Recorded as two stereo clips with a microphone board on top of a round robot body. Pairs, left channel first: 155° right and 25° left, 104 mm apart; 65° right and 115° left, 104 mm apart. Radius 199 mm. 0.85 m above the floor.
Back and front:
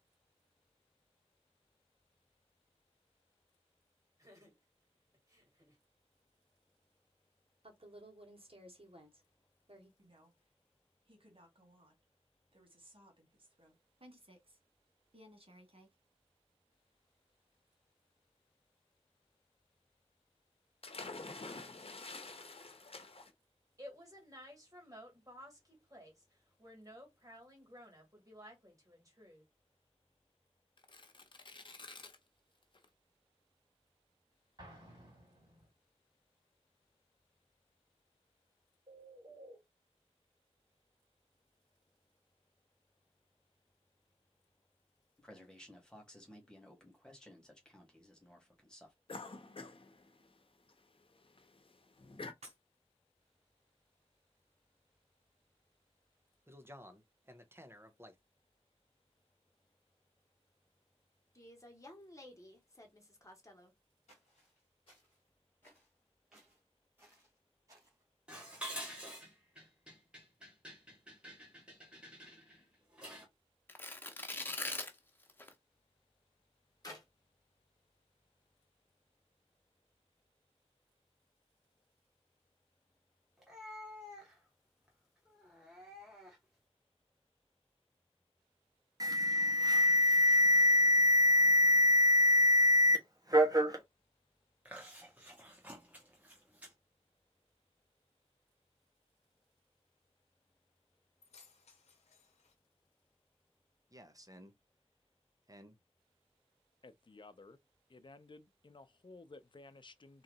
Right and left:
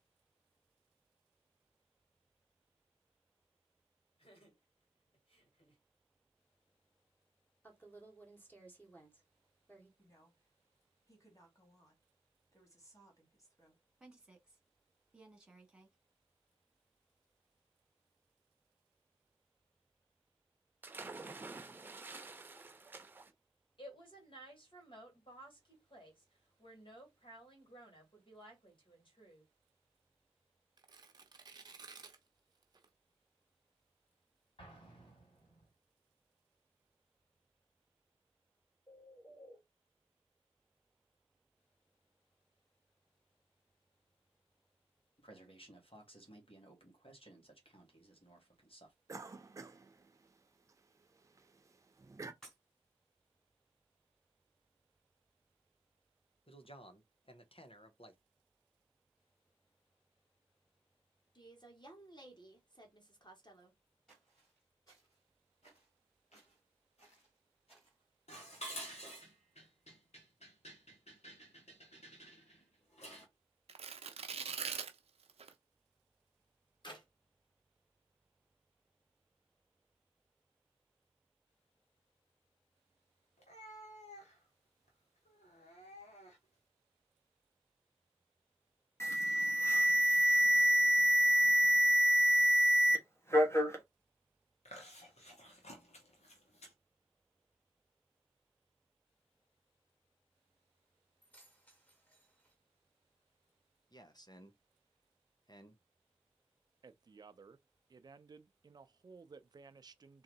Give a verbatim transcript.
Up the little wooden stairs he went, where he... No, he could not go on. There was a sob in his throat. Twenty-six. Vienna cherry cake. It was a nice, remote, bosky place where no prowling grown-up would be likely to intrude. Preservation of foxes might be an open question in such counties as Norfolk and Suffolk. Little John and the tenor of life. She is a young lady, said Missus Costello. Stretcher. Yes, and... and... At the other, it ended in a hole that vanished in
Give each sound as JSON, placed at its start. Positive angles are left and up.
{"t": 4.2, "sound": "laughter", "azimuth_deg": -40, "distance_m": 2.0}
{"t": 7.6, "sound": "a woman speaking", "azimuth_deg": 5, "distance_m": 1.8}
{"t": 10.0, "sound": "a woman speaking", "azimuth_deg": -10, "distance_m": 2.0}
{"t": 14.0, "sound": "a woman speaking", "azimuth_deg": 30, "distance_m": 1.8}
{"t": 20.8, "sound": "a splash", "azimuth_deg": -175, "distance_m": 0.8}
{"t": 23.8, "sound": "a woman speaking", "azimuth_deg": -35, "distance_m": 2.5}
{"t": 30.8, "sound": "tearing paper", "azimuth_deg": 160, "distance_m": 0.8}
{"t": 34.6, "sound": "an explosion", "azimuth_deg": -30, "distance_m": 2.0}
{"t": 38.9, "sound": "a bird", "azimuth_deg": -15, "distance_m": 1.8}
{"t": 45.2, "sound": "a man speaking", "azimuth_deg": -75, "distance_m": 1.8}
{"t": 49.1, "sound": "a cough", "azimuth_deg": 170, "distance_m": 0.8}
{"t": 52.4, "sound": "breaking glass", "azimuth_deg": 20, "distance_m": 1.7}
{"t": 56.5, "sound": "a man speaking", "azimuth_deg": -45, "distance_m": 0.9}
{"t": 61.4, "sound": "a woman speaking", "azimuth_deg": -105, "distance_m": 1.5}
{"t": 64.1, "sound": "footsteps", "azimuth_deg": -150, "distance_m": 1.1}
{"t": 68.3, "sound": "dishes clattering", "azimuth_deg": -60, "distance_m": 1.6}
{"t": 73.7, "sound": "tearing paper", "azimuth_deg": 130, "distance_m": 0.6}
{"t": 76.8, "sound": "a clap", "azimuth_deg": -105, "distance_m": 1.5}
{"t": 83.4, "sound": "a cat meowing", "azimuth_deg": -65, "distance_m": 1.0}
{"t": 89.0, "sound": "an alarm", "azimuth_deg": -15, "distance_m": 1.4}
{"t": 94.7, "sound": "chewing", "azimuth_deg": -55, "distance_m": 0.7}
{"t": 101.2, "sound": "keys jangling", "azimuth_deg": -145, "distance_m": 0.8}
{"t": 103.9, "sound": "a man speaking", "azimuth_deg": -25, "distance_m": 0.9}
{"t": 106.8, "sound": "a man speaking", "azimuth_deg": 160, "distance_m": 0.5}